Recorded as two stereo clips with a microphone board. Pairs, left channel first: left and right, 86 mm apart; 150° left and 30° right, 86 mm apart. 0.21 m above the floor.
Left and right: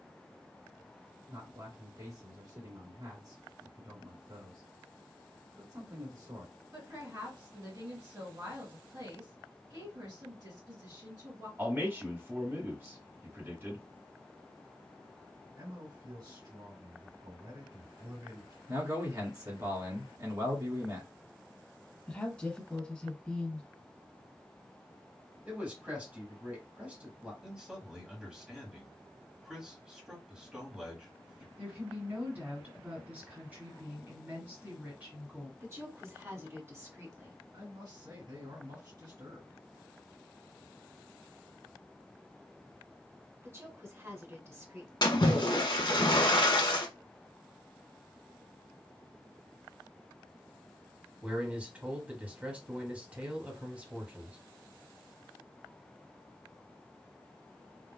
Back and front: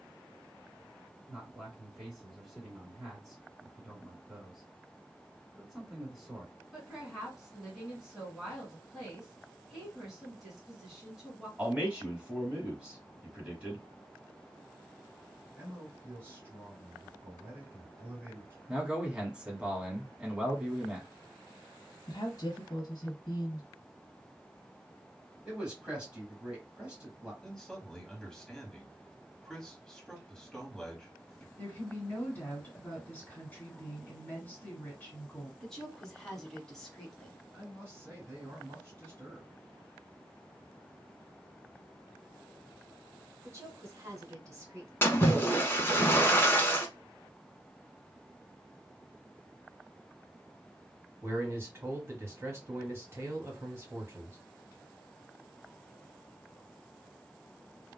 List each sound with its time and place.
1.3 s a man speaking: 115° right, 2.5 m
6.7 s a woman speaking: 115° right, 1.9 m
11.6 s a man speaking: 85° right, 1.4 m
15.6 s a man speaking: 85° right, 2 m
18.7 s a man speaking: 105° right, 1.4 m
22.1 s a woman speaking: 160° left, 1.5 m
25.4 s a man speaking: 80° right, 1.5 m
27.4 s a man speaking: 150° right, 1.2 m
31.6 s a woman speaking: 145° right, 1.9 m
35.6 s a woman speaking: 130° right, 1.4 m
37.5 s a man speaking: 80° right, 2.5 m
43.4 s a woman speaking: 60° right, 1.2 m
45.0 s a splash: 90° left, 0.8 m
51.2 s a man speaking: 40° right, 1.6 m